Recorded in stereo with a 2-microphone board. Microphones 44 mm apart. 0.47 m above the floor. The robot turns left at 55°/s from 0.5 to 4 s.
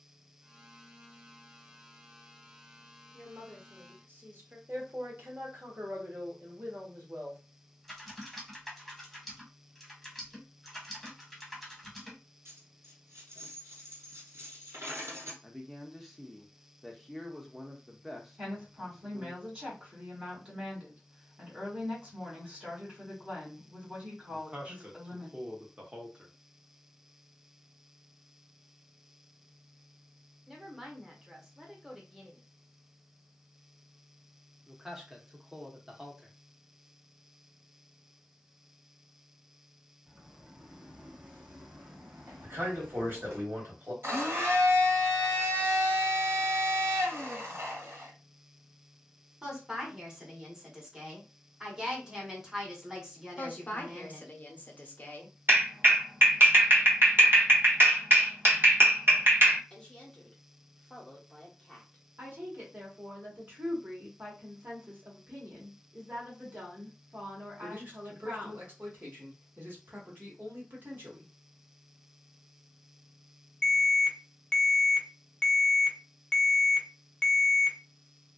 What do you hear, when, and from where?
3.1 s a woman speaking: 50° right, 1.2 m; by 4.6 s 95° right, 1.2 m
4.7 s a man speaking: 50° right (ahead or behind), 1.5 m
7.8 s typing on a keyboard: centre (ahead or behind), 1.2 m
12.4 s a dropped coin: 85° right, 1.6 m
15.4 s a man speaking: centre (ahead or behind), 0.7 m
18.4 s a woman speaking: 35° right (ahead or behind), 1.8 m
24.3 s a man speaking: 25° right (ahead or behind), 0.8 m
30.5 s a woman speaking: 5° right (ahead or behind), 1.0 m
34.7 s a man speaking: 5° right (ahead or behind), 0.9 m
40.1 s footsteps: 10° right (ahead or behind), 1.2 m; by 43.4 s 75° right (ahead or behind), 1.7 m
42.4 s a man speaking: 50° right (ahead or behind), 2 m
44.0 s a blender: 70° right (ahead or behind), 1.5 m
49.4 s a woman speaking: 15° right (ahead or behind), 1.7 m
53.4 s a woman speaking: 45° left (ahead or behind), 0.9 m
55.5 s a clap: 50° right (ahead or behind), 1.1 m
59.7 s a woman speaking: 20° left (ahead or behind), 1.2 m
62.2 s a woman speaking: 45° right (ahead or behind), 1.5 m
67.6 s a man speaking: 45° right (ahead or behind), 1.4 m
73.6 s an alarm: 15° left (ahead or behind), 0.6 m